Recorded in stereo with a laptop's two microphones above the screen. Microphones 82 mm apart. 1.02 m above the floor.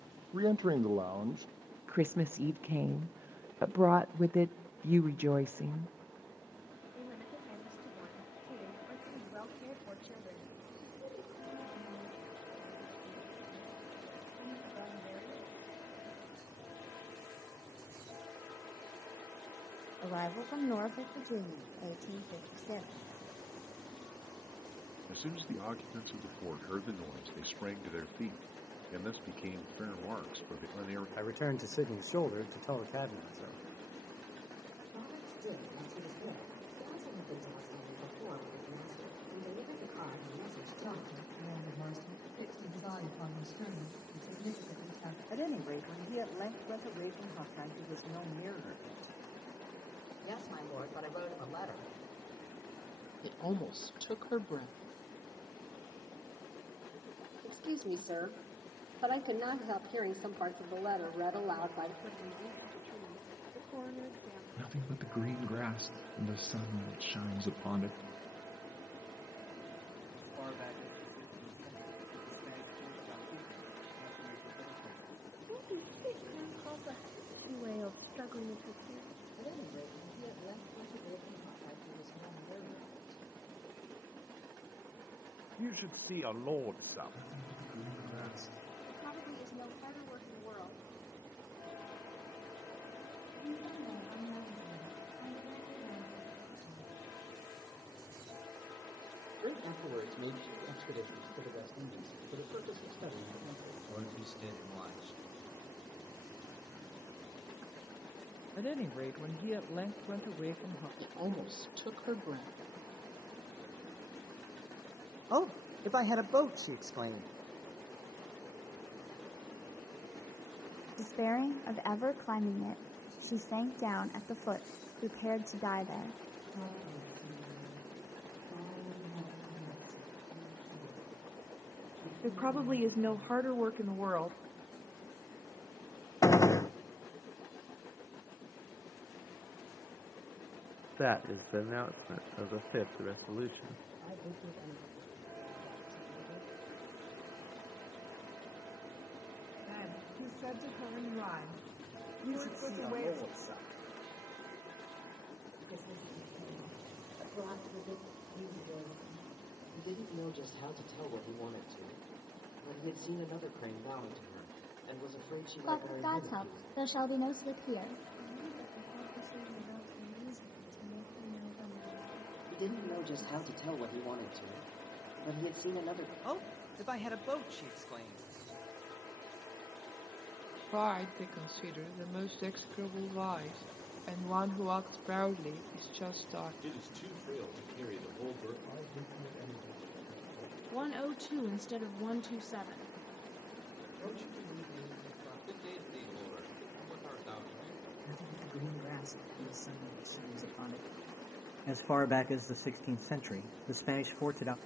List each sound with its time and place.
0.3 s a man speaking: 60° right (ahead or behind), 0.6 m
1.9 s a woman speaking: 25° right (ahead or behind), 0.6 m
7.0 s a woman speaking: 15° right (ahead or behind), 1.7 m
10.8 s a woman speaking: 70° right (ahead or behind), 9.5 m
14.4 s a woman speaking: 20° right (ahead or behind), 7 m
20.0 s a woman speaking: 35° left (ahead or behind), 1.5 m
25.1 s a man speaking: 15° right (ahead or behind), 1.2 m
31.2 s a man speaking: 40° left (ahead or behind), 0.7 m
34.9 s a woman speaking: 50° right (ahead or behind), 4 m
40.8 s a woman speaking: 55° left (ahead or behind), 5 m
45.3 s a woman speaking: 35° left (ahead or behind), 2 m
50.2 s a woman speaking: 55° left (ahead or behind), 5 m
53.2 s a woman speaking: 65° left (ahead or behind), 1.0 m
57.4 s a woman speaking: 70° right (ahead or behind), 2 m
62.0 s a woman speaking: 20° right (ahead or behind), 3 m
64.6 s a man speaking: 15° right (ahead or behind), 1.1 m
70.1 s a man speaking: 30° right (ahead or behind), 2 m
75.5 s a woman speaking: 20° right (ahead or behind), 1.1 m
79.4 s a woman speaking: 50° left (ahead or behind), 4.5 m
85.6 s a man speaking: 25° right (ahead or behind), 0.6 m
87.1 s a man speaking: 40° right (ahead or behind), 5.5 m
88.9 s a woman speaking: 55° left (ahead or behind), 2.5 m
93.4 s a woman speaking: 30° left (ahead or behind), 5.5 m
99.4 s a man speaking: 75° right (ahead or behind), 3 m
103.9 s a man speaking: 10° right (ahead or behind), 4 m
108.6 s a woman speaking: 15° left (ahead or behind), 0.6 m
111.0 s a woman speaking: 70° right (ahead or behind), 1.3 m
115.3 s a man speaking: 50° right (ahead or behind), 0.7 m
121.0 s a woman speaking: 35° left (ahead or behind), 0.7 m
126.5 s a woman speaking: 20° left (ahead or behind), 9.5 m
132.2 s a woman speaking: 20° right (ahead or behind), 1.6 m
136.2 s a gunshot: 40° left (ahead or behind), 0.6 m
141.0 s a man speaking: 20° right (ahead or behind), 0.6 m
144.0 s a man speaking: 65° right (ahead or behind), 2.0 m
149.7 s a woman speaking: 35° right (ahead or behind), 1.8 m
152.2 s a man speaking: 40° right (ahead or behind), 1.9 m
155.6 s a woman speaking: 30° right (ahead or behind), 4.5 m
159.8 s a man speaking: 80° left, 4 m
165.7 s a woman speaking: 60° left (ahead or behind), 1.5 m
168.2 s a woman speaking: 45° left (ahead or behind), 4.5 m
172.5 s a man speaking: 70° left (ahead or behind), 2.0 m
176.2 s a man speaking: centre (ahead or behind), 0.7 m
180.7 s a woman speaking: 15° right (ahead or behind), 1.2 m
186.6 s a man speaking: centre (ahead or behind), 3 m
188.7 s a man speaking: 55° left (ahead or behind), 4 m
190.7 s a woman speaking: 5° left (ahead or behind), 1.5 m
194.0 s a man speaking: centre (ahead or behind), 4.5 m
195.5 s a man speaking: 5° left (ahead or behind), 2.5 m
198.1 s a man speaking: 40° left (ahead or behind), 1.1 m
201.7 s a man speaking: 30° left (ahead or behind), 0.9 m